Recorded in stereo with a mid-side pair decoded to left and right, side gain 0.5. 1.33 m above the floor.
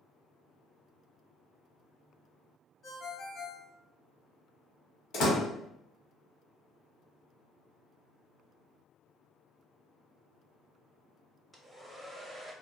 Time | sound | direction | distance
2.8 | a ringtone | 45° left | 0.9 m
5.1 | a door slam | 70° left | 1.2 m
11.5 | a hair dryer | 20° right | 0.7 m